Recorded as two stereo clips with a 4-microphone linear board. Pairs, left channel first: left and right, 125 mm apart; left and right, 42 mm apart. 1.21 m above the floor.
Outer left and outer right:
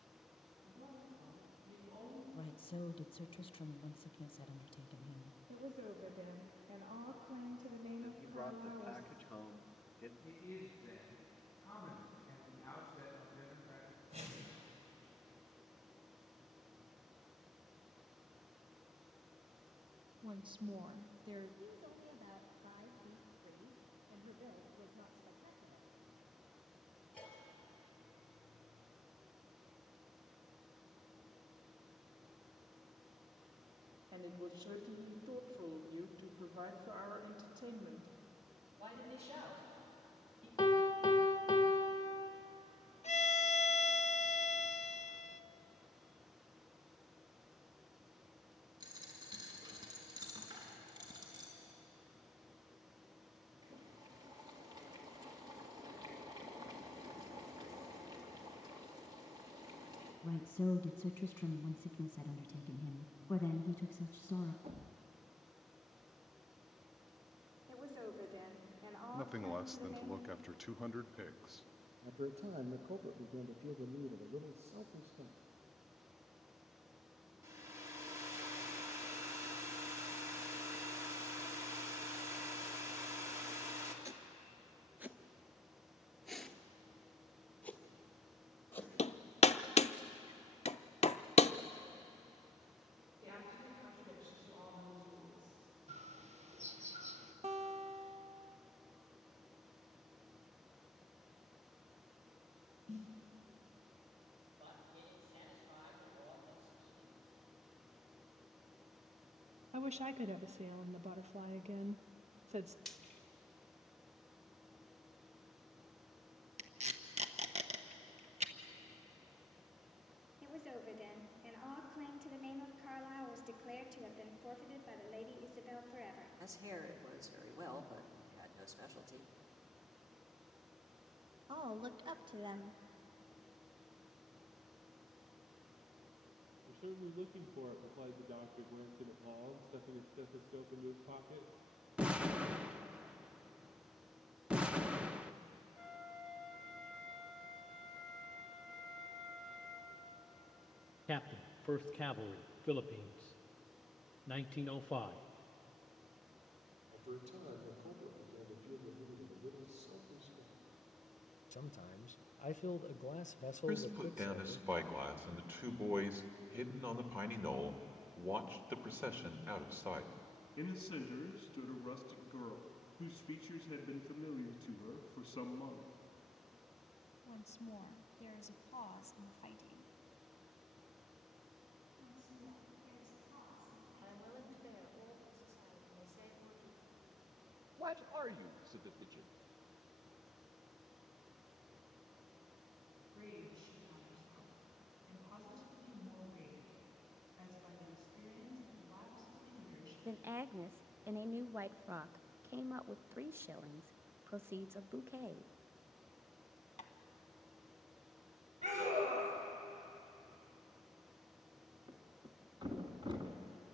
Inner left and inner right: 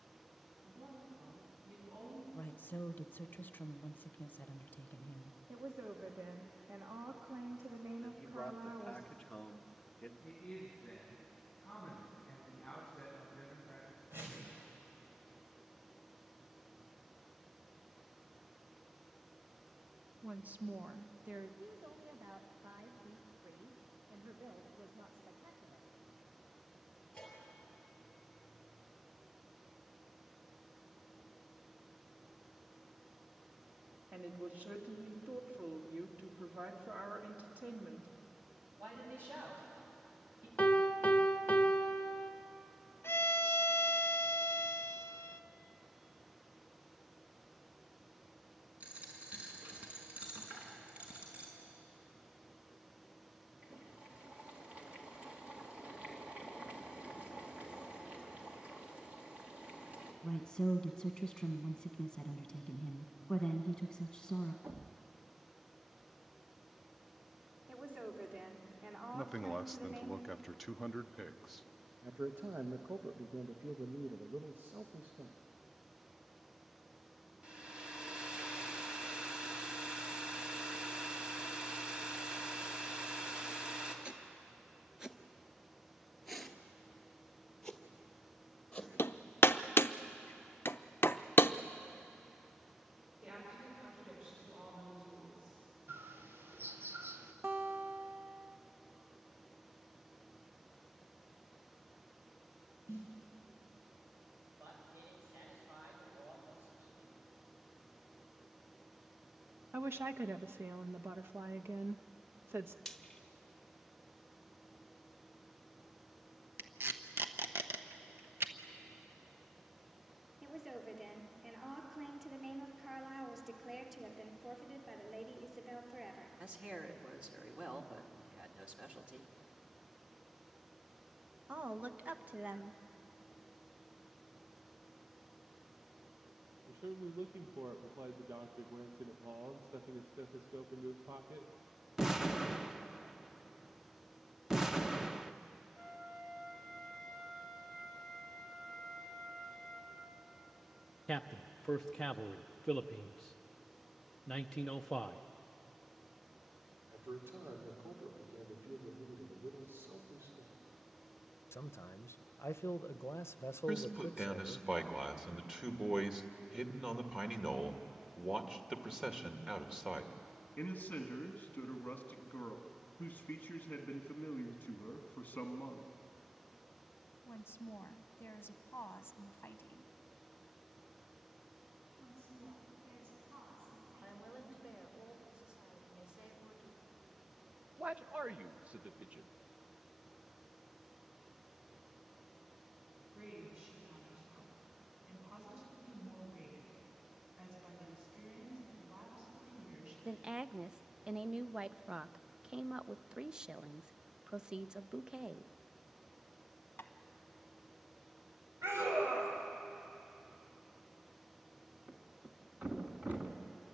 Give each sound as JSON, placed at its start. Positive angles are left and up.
{"t": 0.6, "sound": "a woman speaking", "side_deg": -55, "distance_m": 9.5}
{"t": 2.3, "sound": "a woman speaking", "side_deg": 45, "distance_m": 0.9}
{"t": 5.5, "sound": "a woman speaking", "side_deg": -85, "distance_m": 1.6}
{"t": 8.0, "sound": "a man speaking", "side_deg": 10, "distance_m": 1.4}
{"t": 10.2, "sound": "a man speaking", "side_deg": 20, "distance_m": 8.5}
{"t": 14.1, "sound": "a whoosh", "side_deg": -60, "distance_m": 5.0}
{"t": 20.2, "sound": "a woman speaking", "side_deg": -40, "distance_m": 1.2}
{"t": 21.6, "sound": "a woman speaking", "side_deg": -75, "distance_m": 1.5}
{"t": 27.1, "sound": "a bell", "side_deg": 10, "distance_m": 5.0}
{"t": 34.1, "sound": "a woman speaking", "side_deg": -40, "distance_m": 2.5}
{"t": 38.8, "sound": "a man speaking", "side_deg": -55, "distance_m": 9.0}
{"t": 40.6, "sound": "a piano", "side_deg": 35, "distance_m": 1.2}
{"t": 43.0, "sound": "a violin", "side_deg": 65, "distance_m": 0.7}
{"t": 48.8, "sound": "a dropped coin", "side_deg": -35, "distance_m": 4.5}
{"t": 53.6, "sound": "boiling", "side_deg": -35, "distance_m": 2.5}
{"t": 60.2, "sound": "a woman speaking", "side_deg": 15, "distance_m": 1.2}
{"t": 64.6, "sound": "a thud", "side_deg": -60, "distance_m": 1.0}
{"t": 67.7, "sound": "a woman speaking", "side_deg": -35, "distance_m": 3.5}
{"t": 69.1, "sound": "a man speaking", "side_deg": 0, "distance_m": 0.6}
{"t": 72.0, "sound": "a man speaking", "side_deg": -60, "distance_m": 1.1}
{"t": 77.4, "sound": "a hair dryer", "side_deg": -25, "distance_m": 2.5}
{"t": 84.0, "sound": "footsteps", "side_deg": -25, "distance_m": 1.3}
{"t": 89.0, "sound": "hammering", "side_deg": 60, "distance_m": 0.6}
{"t": 93.2, "sound": "a woman speaking", "side_deg": -35, "distance_m": 6.0}
{"t": 95.9, "sound": "a bird", "side_deg": -65, "distance_m": 1.1}
{"t": 97.4, "sound": "a guitar", "side_deg": -65, "distance_m": 1.0}
{"t": 102.9, "sound": "a snare drum", "side_deg": -70, "distance_m": 5.0}
{"t": 104.6, "sound": "a man speaking", "side_deg": -55, "distance_m": 7.5}
{"t": 109.7, "sound": "a woman speaking", "side_deg": -65, "distance_m": 0.9}
{"t": 112.8, "sound": "frying", "side_deg": 5, "distance_m": 1.3}
{"t": 116.6, "sound": "tape being pulled", "side_deg": -65, "distance_m": 1.1}
{"t": 120.4, "sound": "a woman speaking", "side_deg": -5, "distance_m": 3.5}
{"t": 126.4, "sound": "a man speaking", "side_deg": -25, "distance_m": 2.0}
{"t": 131.5, "sound": "a woman speaking", "side_deg": -40, "distance_m": 1.1}
{"t": 136.7, "sound": "a man speaking", "side_deg": -80, "distance_m": 1.0}
{"t": 142.0, "sound": "an explosion", "side_deg": -10, "distance_m": 0.7}
{"t": 145.8, "sound": "a flute", "side_deg": 5, "distance_m": 5.0}
{"t": 151.1, "sound": "a man speaking", "side_deg": 10, "distance_m": 0.6}
{"t": 156.9, "sound": "a man speaking", "side_deg": -65, "distance_m": 4.0}
{"t": 161.5, "sound": "a man speaking", "side_deg": 80, "distance_m": 0.6}
{"t": 163.7, "sound": "a man speaking", "side_deg": -15, "distance_m": 1.7}
{"t": 170.6, "sound": "a man speaking", "side_deg": 35, "distance_m": 1.9}
{"t": 177.2, "sound": "a woman speaking", "side_deg": 55, "distance_m": 0.9}
{"t": 182.0, "sound": "a woman speaking", "side_deg": -75, "distance_m": 9.0}
{"t": 184.0, "sound": "a woman speaking", "side_deg": -25, "distance_m": 4.0}
{"t": 187.8, "sound": "a man speaking", "side_deg": -30, "distance_m": 0.6}
{"t": 193.1, "sound": "a woman speaking", "side_deg": -35, "distance_m": 9.0}
{"t": 200.1, "sound": "a woman speaking", "side_deg": -20, "distance_m": 0.6}
{"t": 206.8, "sound": "tapping", "side_deg": 60, "distance_m": 1.0}
{"t": 208.6, "sound": "a scream", "side_deg": -80, "distance_m": 6.0}
{"t": 211.9, "sound": "a thud", "side_deg": -40, "distance_m": 2.0}